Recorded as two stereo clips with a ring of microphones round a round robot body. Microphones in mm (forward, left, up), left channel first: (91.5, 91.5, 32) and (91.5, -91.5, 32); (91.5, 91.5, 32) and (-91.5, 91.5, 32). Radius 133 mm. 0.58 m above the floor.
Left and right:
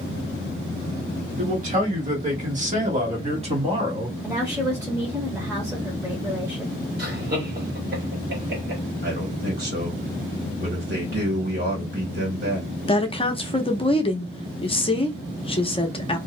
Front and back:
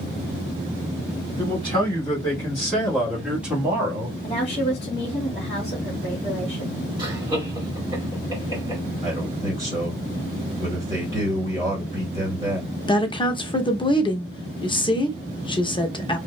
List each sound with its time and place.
1.4 s a man speaking: 60° right, 1.9 m; by 4.1 s 135° right, 1.2 m
4.2 s a woman speaking: 30° right, 1.1 m
7.0 s laughter: 110° right, 1.6 m
9.0 s a man speaking: 115° right, 1.8 m
12.9 s a woman speaking: 50° left, 0.7 m